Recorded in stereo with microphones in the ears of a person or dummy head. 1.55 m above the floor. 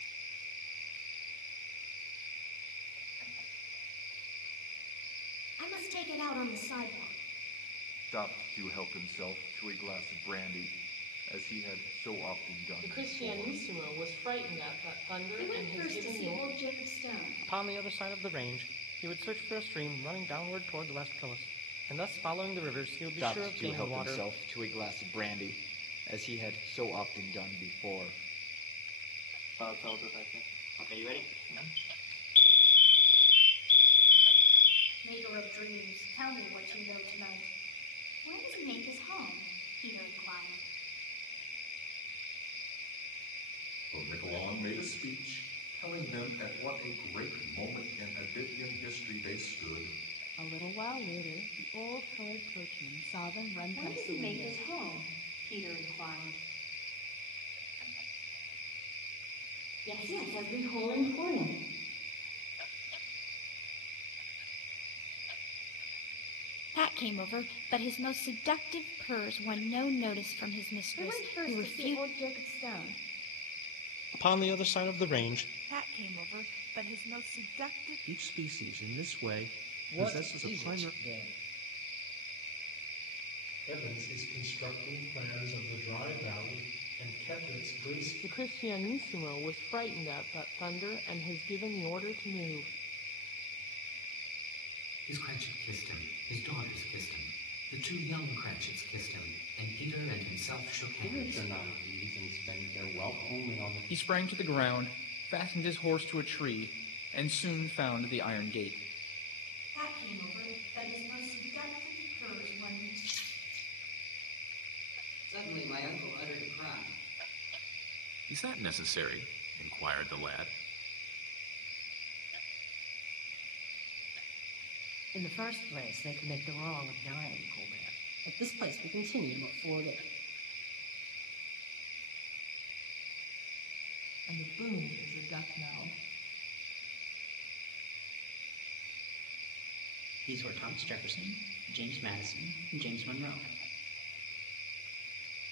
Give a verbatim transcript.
I must take it out on the sidewalk. Stopped to help himself to a glass of brandy, as he had so often done. The Cristianissimo was frightened at that thunder he went and first his to see old Jacob Stone. Upon the other side of the range, he would search for a stream running downward toward the West Coast, and thus following the rivers, he would be Stopped sure of gaining water. Stopped to help himself to a glass of brandy, as he had so often done before. Uh, okay, you ready? Mm-hmm. Maker of dreams, tell me what you know tonight. Where does he make his home? Peter inquired. Well, Miquelon made a speech, telling them at what a great moment in Adityan history they stood. A little while later, the old colored coachman saw them run past the window. Where does he make his home? Peter inquired. Yes, yes, every hole and corner. Pat came over, but his most seductive purrs won no notice from his mistress, who refused. Old Jacob Stone. Upon the other side of the range, Pat came over, but his most seductive. Each species in this way what possesses a primary. Evans is constructing plans of the dry valley and Kepler's breeze. The Cristianissimo was frightened at that thunder and has given the order to move. His Cratchit kissed him, his daughters kissed him, the two young Cratchits kissed him, and Peter and himself shook hands. Are not and spend their wealth only on the... He sprang to the ground, fastened his horse to a tree, and soon found the iron gate. Pat came over, but his most seductive purrs won. Suddenly my uncle uttered a cry. Is that necessary? Inquired the lad. In the first place, they commit the wrong of dying, Colbert. At this place, we continue to look forward to. And the boom is a duck now. These were Thomas Jefferson, James Madison, and James Monroe.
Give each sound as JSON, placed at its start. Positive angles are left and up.
{"t": 5.6, "sound": "a woman speaking", "side_deg": 80, "distance_m": 3.5}
{"t": 8.1, "sound": "a man speaking", "side_deg": 10, "distance_m": 1.7}
{"t": 12.8, "sound": "a woman speaking", "side_deg": -20, "distance_m": 4.0}
{"t": 15.4, "sound": "a woman speaking", "side_deg": 55, "distance_m": 4.0}
{"t": 17.4, "sound": "a man speaking", "side_deg": -10, "distance_m": 1.0}
{"t": 23.2, "sound": "a man speaking", "side_deg": 5, "distance_m": 1.2}
{"t": 29.6, "sound": "an alarm", "side_deg": 5, "distance_m": 0.6}
{"t": 35.0, "sound": "a woman speaking", "side_deg": 55, "distance_m": 3.0}
{"t": 38.2, "sound": "a woman speaking", "side_deg": 80, "distance_m": 3.0}
{"t": 43.9, "sound": "a man speaking", "side_deg": 45, "distance_m": 4.0}
{"t": 50.4, "sound": "a woman speaking", "side_deg": 20, "distance_m": 0.8}
{"t": 53.8, "sound": "a woman speaking", "side_deg": 10, "distance_m": 4.0}
{"t": 59.9, "sound": "a woman speaking", "side_deg": 25, "distance_m": 5.0}
{"t": 66.8, "sound": "a woman speaking", "side_deg": 35, "distance_m": 0.6}
{"t": 71.0, "sound": "a woman speaking", "side_deg": 10, "distance_m": 1.9}
{"t": 74.1, "sound": "a man speaking", "side_deg": 40, "distance_m": 0.6}
{"t": 75.7, "sound": "a woman speaking", "side_deg": -40, "distance_m": 0.6}
{"t": 78.1, "sound": "a man speaking", "side_deg": -65, "distance_m": 0.6}
{"t": 79.9, "sound": "a man speaking", "side_deg": -25, "distance_m": 1.4}
{"t": 83.7, "sound": "a man speaking", "side_deg": 35, "distance_m": 8.0}
{"t": 88.2, "sound": "a woman speaking", "side_deg": 20, "distance_m": 0.5}
{"t": 95.1, "sound": "a man speaking", "side_deg": 80, "distance_m": 4.0}
{"t": 101.0, "sound": "a man speaking", "side_deg": 20, "distance_m": 3.0}
{"t": 103.9, "sound": "a man speaking", "side_deg": 30, "distance_m": 0.6}
{"t": 109.8, "sound": "a woman speaking", "side_deg": 90, "distance_m": 8.0}
{"t": 113.0, "sound": "a splash", "side_deg": 60, "distance_m": 4.0}
{"t": 115.3, "sound": "a man speaking", "side_deg": 60, "distance_m": 5.5}
{"t": 118.3, "sound": "a man speaking", "side_deg": -70, "distance_m": 1.0}
{"t": 125.1, "sound": "a woman speaking", "side_deg": 5, "distance_m": 1.5}
{"t": 128.3, "sound": "a man speaking", "side_deg": -85, "distance_m": 1.1}
{"t": 134.3, "sound": "a woman speaking", "side_deg": 80, "distance_m": 1.6}
{"t": 140.3, "sound": "a man speaking", "side_deg": -50, "distance_m": 2.5}